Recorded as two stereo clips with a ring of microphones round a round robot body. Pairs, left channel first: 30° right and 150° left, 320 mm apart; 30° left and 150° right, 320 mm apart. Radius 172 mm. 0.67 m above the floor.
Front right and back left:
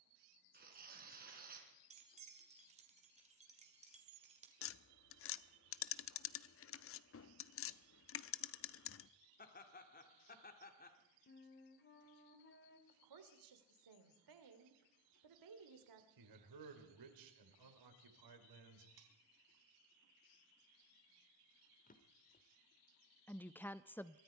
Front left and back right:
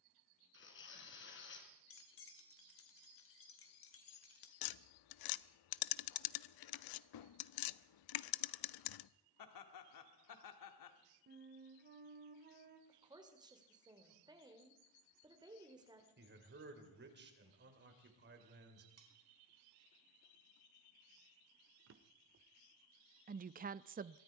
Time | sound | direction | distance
0.5 | tearing paper | 85° left | 3.5 m
1.9 | keys jangling | 80° left | 2.5 m
4.6 | tapping | 20° left | 0.6 m
9.4 | laughter | 30° left | 2 m
11.3 | a flute | 90° right | 1.6 m
12.9 | a woman speaking | 135° left | 2 m
16.2 | a man speaking | 155° left | 3.5 m
19.0 | cutlery clinking | 170° left | 4 m
21.9 | a drawer | 95° right | 1.1 m
23.3 | a woman speaking | 110° right | 0.5 m